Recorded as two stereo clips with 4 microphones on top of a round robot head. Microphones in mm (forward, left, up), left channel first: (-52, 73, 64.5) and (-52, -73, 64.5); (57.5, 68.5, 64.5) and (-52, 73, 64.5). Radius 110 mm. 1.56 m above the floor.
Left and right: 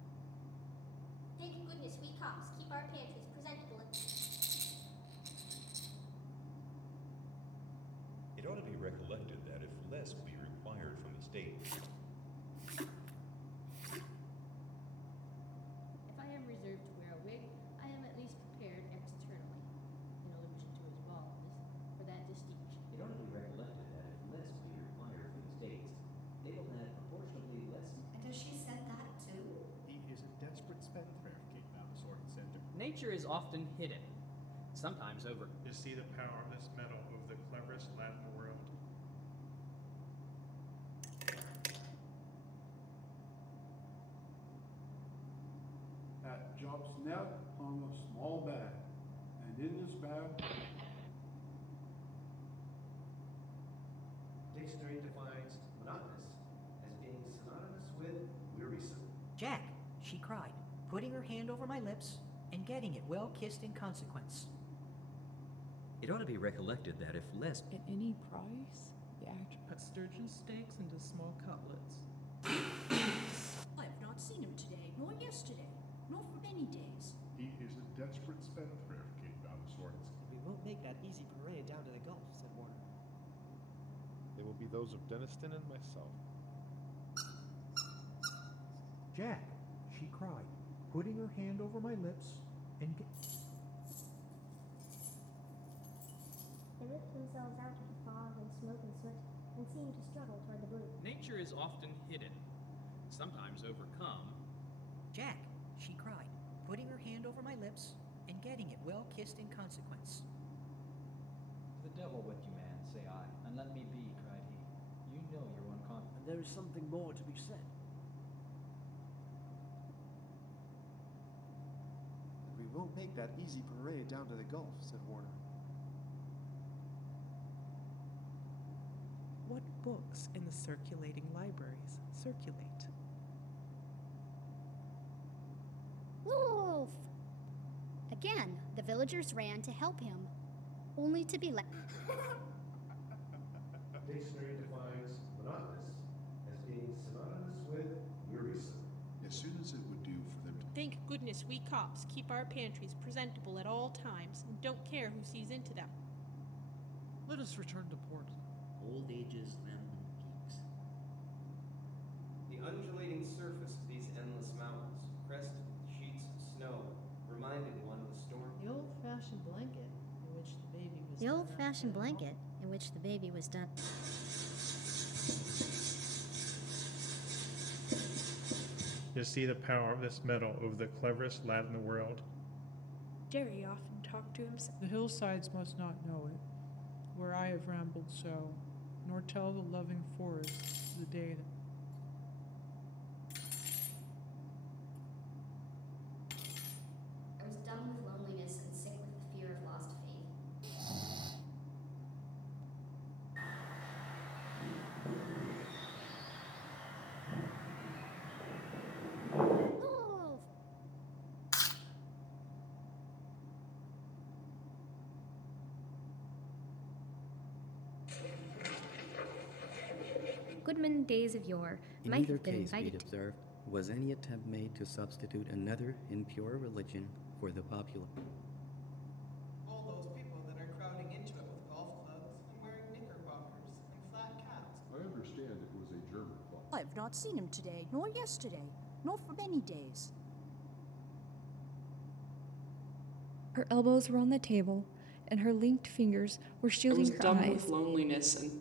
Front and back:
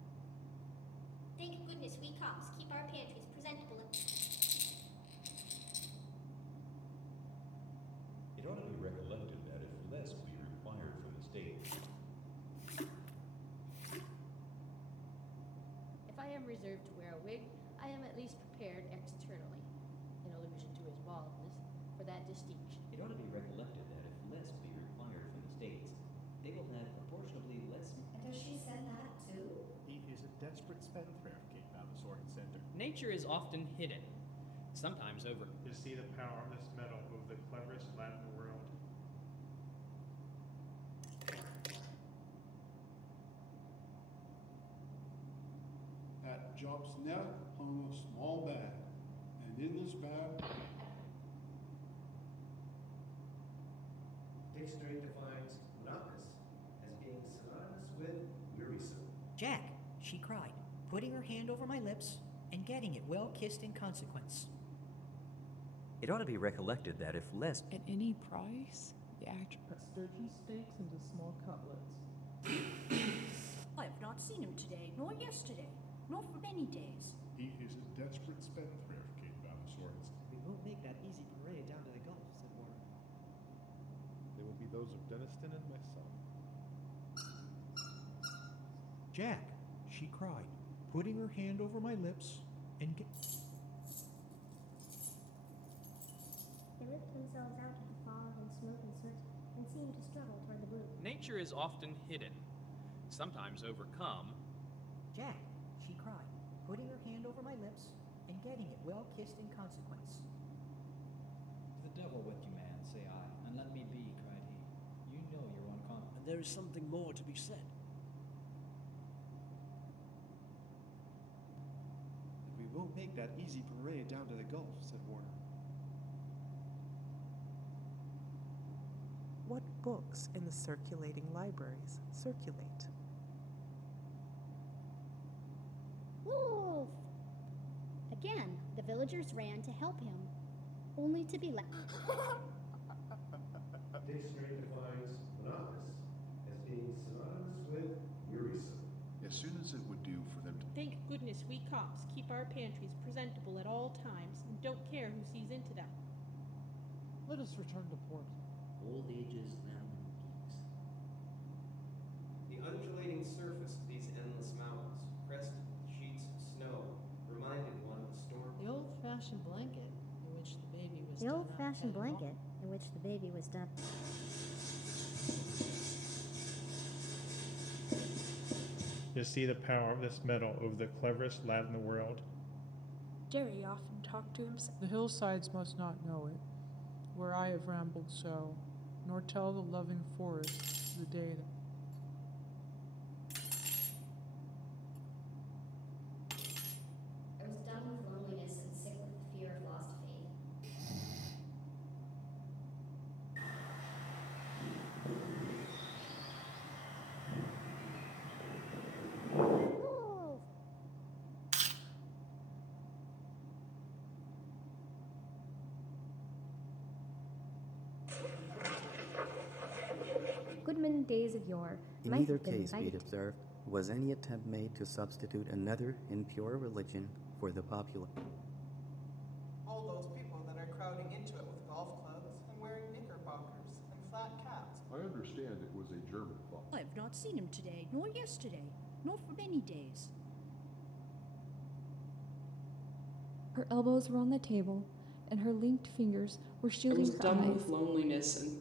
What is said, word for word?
Thank goodness we cops keep our pantries presentable and... It ought to be recollected that if less be required from the state... If I am reserved to wear a wig, I am at least prepared externally, in allusion to his baldness, for that distinction. It ought to be recollected that if less be required from the states, they will have proportionately less... And does she said that too? He is a desperate spendthrift, Kate Vavasor had said to her. Nature is often hidden, sometimes over. To see the power of this metal move the cleverest lad in the world. At Job's neck hung a small bag, and in this bag... Dictionary defines monotonous as being synonymous with wearisome. Jack, she cried, putting her hand over my lips and getting it well kissed in consequence. It ought to be recollected that if less... At any price, the actor cut sturgeon steaks into small cutlets. I have not seen him today, nor yesterday, nor for many days. He is a desperate spendthrift, Kate Vavasor. We won't make that easy parade down to the Gulf, said Warner. They will be those of Denniston and myself. Jack, she cried, putting her hand over my lips and get... They ripped themselves out of the fog and smoke and soot and seemed to struggle toward the blue. Nature is often hidden, sometimes overcome. Jack, she cried, putting her hand over my lips and getting it well kissed in consequence. To the devil with you, man, say I, and let me be, cried he. You know you're uncommon. And there is something more to be said. And we won't make that easy parade down to the Gulf, said Warner. What books in the circulating libraries circulate? Wolf! Again, the villagers ran to help him, only to be left. Dictionary defines monotonous as being synonymous with wearisome. As soon as it would do for them to... Thank goodness we cops keep our pantries presentable at all times and don't care who sees into them. Let us return to port. Old age's mountain peaks. The undulating surface of these endless mountains, crested with sheets of snow, reminded one of the storm. The old-fashioned blanket in which the baby was... The old-fashioned blanket in which the baby was done... To see the power of this metal over the cleverest lad in the world. Jerry often talked to himself. The hillsides must not know it, where I have rambled so, nor tell the loving forest the day that... I was dumb with loneliness and sick with the fear of lost faith. Goodman days of yore. In either case, be it observed, was any attempt made to substitute another impure religion for the popular. All those people that are crowding into it with golf clubs and wearing knickerbockers and flat caps. I understand it was a German thought. I have not seen him today, nor yesterday, nor for many days. Her elbows were on the table, and her linked fingers were shielding her eyes. I was dumb with loneliness and...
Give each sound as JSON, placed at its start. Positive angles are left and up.
{"t": 1.4, "sound": "a woman speaking", "azimuth_deg": 20, "distance_m": 5.5}
{"t": 3.9, "sound": "a rattle", "azimuth_deg": -15, "distance_m": 2.5}
{"t": 8.4, "sound": "a man speaking", "azimuth_deg": -125, "distance_m": 3.5}
{"t": 11.6, "sound": "a splash", "azimuth_deg": -40, "distance_m": 1.3}
{"t": 16.1, "sound": "a woman speaking", "azimuth_deg": 90, "distance_m": 2.0}
{"t": 22.9, "sound": "a man speaking", "azimuth_deg": 20, "distance_m": 3.5}
{"t": 28.1, "sound": "a woman speaking", "azimuth_deg": -65, "distance_m": 9.0}
{"t": 29.9, "sound": "a man speaking", "azimuth_deg": 120, "distance_m": 2.0}
{"t": 32.7, "sound": "a man speaking", "azimuth_deg": -20, "distance_m": 1.6}
{"t": 35.6, "sound": "a man speaking", "azimuth_deg": -90, "distance_m": 3.5}
{"t": 41.0, "sound": "crushing", "azimuth_deg": -120, "distance_m": 4.5}
{"t": 46.2, "sound": "a man speaking", "azimuth_deg": 10, "distance_m": 4.5}
{"t": 50.4, "sound": "a gunshot", "azimuth_deg": -115, "distance_m": 0.9}
{"t": 54.5, "sound": "a man speaking", "azimuth_deg": -25, "distance_m": 9.5}
{"t": 59.4, "sound": "a man speaking", "azimuth_deg": 0, "distance_m": 1.5}
{"t": 66.0, "sound": "a man speaking", "azimuth_deg": 65, "distance_m": 1.0}
{"t": 67.7, "sound": "a woman speaking", "azimuth_deg": 25, "distance_m": 0.6}
{"t": 69.7, "sound": "a woman speaking", "azimuth_deg": -110, "distance_m": 1.2}
{"t": 72.4, "sound": "throat clearing", "azimuth_deg": 180, "distance_m": 0.6}
{"t": 73.8, "sound": "a woman speaking", "azimuth_deg": 75, "distance_m": 3.5}
{"t": 77.4, "sound": "a man speaking", "azimuth_deg": 0, "distance_m": 2.5}
{"t": 80.2, "sound": "a man speaking", "azimuth_deg": -140, "distance_m": 2.0}
{"t": 84.4, "sound": "a man speaking", "azimuth_deg": -145, "distance_m": 0.5}
{"t": 87.2, "sound": "a squeak", "azimuth_deg": -70, "distance_m": 4.0}
{"t": 89.1, "sound": "a man speaking", "azimuth_deg": 15, "distance_m": 0.7}
{"t": 93.1, "sound": "keys jangling", "azimuth_deg": 40, "distance_m": 8.0}
{"t": 96.8, "sound": "a woman speaking", "azimuth_deg": -25, "distance_m": 1.2}
{"t": 101.0, "sound": "a man speaking", "azimuth_deg": 90, "distance_m": 1.8}
{"t": 105.1, "sound": "a man speaking", "azimuth_deg": -110, "distance_m": 1.3}
{"t": 111.8, "sound": "a man speaking", "azimuth_deg": -5, "distance_m": 2.0}
{"t": 116.2, "sound": "a man speaking", "azimuth_deg": 10, "distance_m": 0.9}
{"t": 122.5, "sound": "a man speaking", "azimuth_deg": 155, "distance_m": 1.9}
{"t": 129.5, "sound": "a woman speaking", "azimuth_deg": 110, "distance_m": 0.8}
{"t": 136.2, "sound": "a woman speaking", "azimuth_deg": -130, "distance_m": 0.5}
{"t": 141.7, "sound": "laughter", "azimuth_deg": 50, "distance_m": 1.7}
{"t": 144.0, "sound": "a man speaking", "azimuth_deg": -20, "distance_m": 6.5}
{"t": 149.2, "sound": "a man speaking", "azimuth_deg": 100, "distance_m": 3.5}
{"t": 150.8, "sound": "a woman speaking", "azimuth_deg": -125, "distance_m": 0.8}
{"t": 157.3, "sound": "a man speaking", "azimuth_deg": -70, "distance_m": 0.5}
{"t": 158.8, "sound": "a man speaking", "azimuth_deg": -125, "distance_m": 4.5}
{"t": 162.5, "sound": "a man speaking", "azimuth_deg": -35, "distance_m": 7.0}
{"t": 168.6, "sound": "a woman speaking", "azimuth_deg": 35, "distance_m": 2.5}
{"t": 171.2, "sound": "a woman speaking", "azimuth_deg": -75, "distance_m": 0.5}
{"t": 173.8, "sound": "scissors", "azimuth_deg": -75, "distance_m": 3.5}
{"t": 179.2, "sound": "a man speaking", "azimuth_deg": -45, "distance_m": 0.7}
{"t": 183.3, "sound": "a woman speaking", "azimuth_deg": 130, "distance_m": 1.5}
{"t": 184.8, "sound": "a woman speaking", "azimuth_deg": 125, "distance_m": 0.9}
{"t": 190.4, "sound": "cutlery clinking", "azimuth_deg": 90, "distance_m": 7.0}
{"t": 197.4, "sound": "a woman speaking", "azimuth_deg": -60, "distance_m": 8.0}
{"t": 200.6, "sound": "snoring", "azimuth_deg": -150, "distance_m": 0.9}
{"t": 203.4, "sound": "a bird", "azimuth_deg": 0, "distance_m": 10.0}
{"t": 209.8, "sound": "a woman speaking", "azimuth_deg": -75, "distance_m": 0.6}
{"t": 211.5, "sound": "chewing", "azimuth_deg": 160, "distance_m": 1.5}
{"t": 218.1, "sound": "dishes clattering", "azimuth_deg": 105, "distance_m": 5.0}
{"t": 220.7, "sound": "a woman speaking", "azimuth_deg": -110, "distance_m": 0.9}
{"t": 222.0, "sound": "a man speaking", "azimuth_deg": 115, "distance_m": 0.9}
{"t": 228.2, "sound": "a cupboard door", "azimuth_deg": 85, "distance_m": 3.0}
{"t": 229.7, "sound": "a woman speaking", "azimuth_deg": 65, "distance_m": 9.0}
{"t": 234.9, "sound": "a man speaking", "azimuth_deg": 75, "distance_m": 2.5}
{"t": 236.7, "sound": "a woman speaking", "azimuth_deg": -160, "distance_m": 0.5}
{"t": 243.6, "sound": "a woman speaking", "azimuth_deg": -125, "distance_m": 0.5}
{"t": 246.9, "sound": "a woman speaking", "azimuth_deg": -130, "distance_m": 3.0}